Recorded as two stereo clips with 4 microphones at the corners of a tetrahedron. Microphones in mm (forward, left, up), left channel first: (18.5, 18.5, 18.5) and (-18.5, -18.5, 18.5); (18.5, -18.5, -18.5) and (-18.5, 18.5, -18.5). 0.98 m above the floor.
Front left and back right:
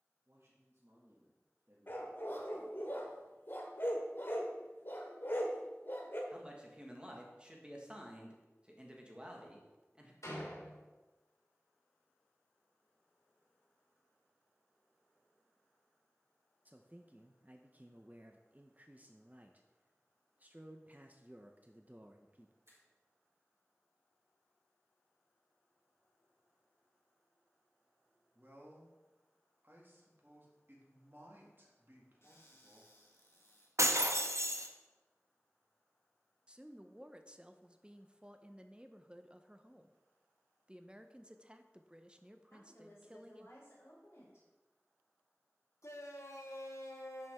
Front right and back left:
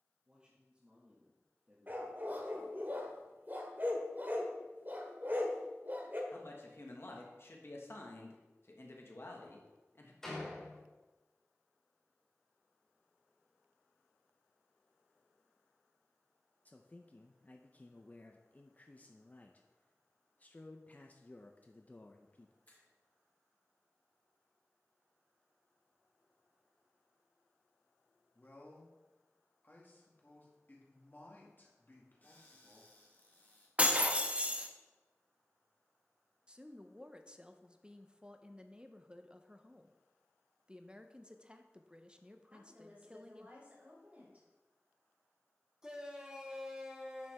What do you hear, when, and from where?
0.2 s a man speaking: 155° right, 1.7 m
1.9 s a dog barking: 85° left, 1.1 m
6.3 s a man speaking: 70° right, 1.4 m
10.2 s a door slam: 40° left, 3 m
16.6 s a man speaking: 90° right, 0.5 m
22.7 s a finger snap: 100° right, 4 m
28.3 s a man speaking: 95° right, 1.8 m
32.2 s a cupboard door: 10° left, 1.8 m
33.8 s breaking glass: 160° right, 0.6 m
36.5 s a woman speaking: straight behind, 0.6 m
42.5 s a woman speaking: 80° left, 4.5 m
45.8 s a shout: 60° left, 1.6 m